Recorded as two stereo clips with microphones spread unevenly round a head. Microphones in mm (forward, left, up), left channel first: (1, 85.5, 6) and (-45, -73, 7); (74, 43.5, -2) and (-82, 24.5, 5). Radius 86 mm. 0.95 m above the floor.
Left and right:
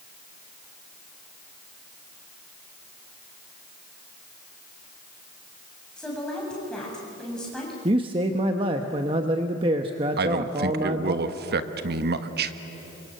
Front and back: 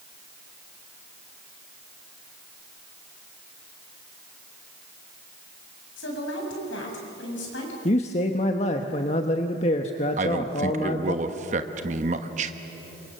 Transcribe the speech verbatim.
So the lad did that, but in spite of... You saved my life by not letting the bear scratch off all my... I don't think it will affect me much.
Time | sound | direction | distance
6.0 | a woman speaking | 10° right | 7 m
7.8 | a man speaking | 45° right | 1.1 m
10.2 | a man speaking | 125° right | 1.3 m